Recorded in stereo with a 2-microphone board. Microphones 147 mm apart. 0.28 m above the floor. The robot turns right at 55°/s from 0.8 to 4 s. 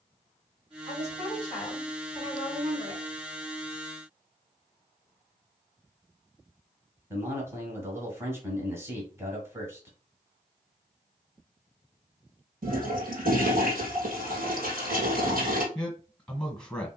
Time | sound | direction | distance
0.9 | a woman speaking | 140° left | 2 m
7.1 | a man speaking | 20° right (ahead or behind) | 1.5 m
12.6 | a toilet flushing | 70° right (ahead or behind) | 1.5 m
15.8 | a man speaking | 5° left (ahead or behind) | 1.7 m